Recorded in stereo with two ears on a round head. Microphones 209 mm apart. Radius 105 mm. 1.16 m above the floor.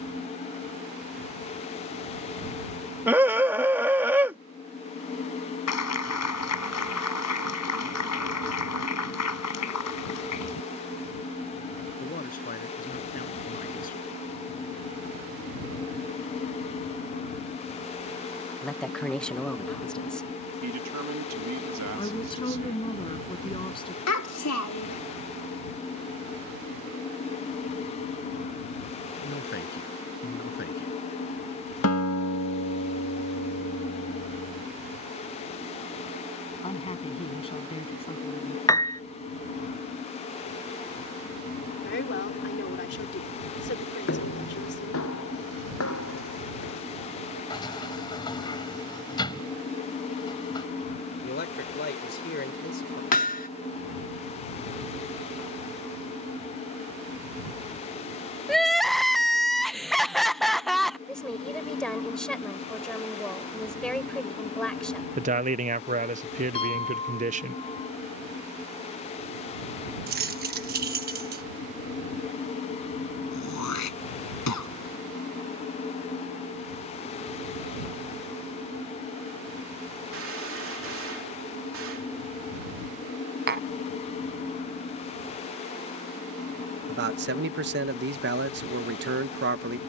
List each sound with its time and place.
3.1 s a scream: 10° right (ahead or behind)
5.7 s a clap: 80° left
12.0 s a man speaking: 35° left (ahead or behind)
18.6 s a woman speaking: 5° left (ahead or behind)
20.6 s a man speaking: 85° right
22.0 s a woman speaking: 20° left (ahead or behind)
24.1 s a child speaking: 75° left (ahead or behind)
29.2 s a man speaking: 45° left (ahead or behind)
31.8 s a guitar: 70° left (ahead or behind)
36.6 s a man speaking: 25° left (ahead or behind)
38.7 s a piano: 15° left (ahead or behind)
41.9 s a woman speaking: 50° left (ahead or behind)
44.1 s footsteps: 50° left (ahead or behind); by 46.8 s 55° left (ahead or behind)
47.5 s a sliding door: 20° left (ahead or behind)
51.2 s a man speaking: 45° left (ahead or behind)
53.1 s hammering: 35° left (ahead or behind)
58.5 s crying: centre (ahead or behind)
61.1 s a woman speaking: 5° left (ahead or behind)
65.2 s a man speaking: 30° right (ahead or behind)
66.5 s a piano: 25° left (ahead or behind)
70.1 s keys jangling: 40° right (ahead or behind)
73.3 s throat clearing: 80° left
80.1 s a gunshot: 65° right (ahead or behind)
83.5 s tapping: 45° right (ahead or behind)
86.9 s a man speaking: 45° right (ahead or behind)